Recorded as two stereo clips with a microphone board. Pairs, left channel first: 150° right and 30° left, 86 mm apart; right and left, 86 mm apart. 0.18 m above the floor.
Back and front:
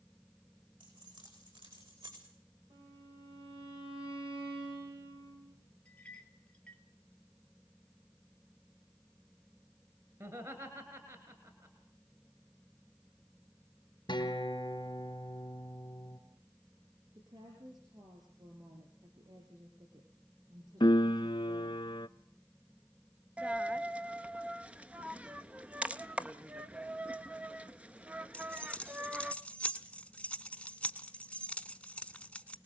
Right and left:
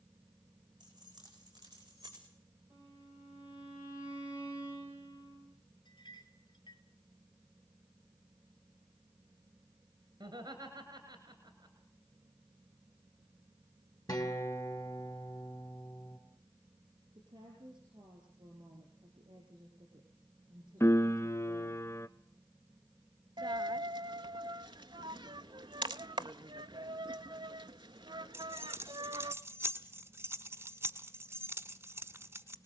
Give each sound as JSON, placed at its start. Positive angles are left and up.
{"t": 0.8, "sound": "keys jangling", "azimuth_deg": 55, "distance_m": 7.0}
{"t": 2.7, "sound": "a violin", "azimuth_deg": 20, "distance_m": 9.0}
{"t": 5.8, "sound": "a clink", "azimuth_deg": -75, "distance_m": 2.0}
{"t": 10.2, "sound": "laughter", "azimuth_deg": 70, "distance_m": 2.5}
{"t": 14.1, "sound": "a guitar", "azimuth_deg": -125, "distance_m": 2.5}
{"t": 17.1, "sound": "a woman speaking", "azimuth_deg": 65, "distance_m": 7.0}
{"t": 20.8, "sound": "a piano", "azimuth_deg": -145, "distance_m": 0.6}
{"t": 23.4, "sound": "a dropped coin", "azimuth_deg": 105, "distance_m": 0.6}
{"t": 28.3, "sound": "keys jangling", "azimuth_deg": 140, "distance_m": 1.1}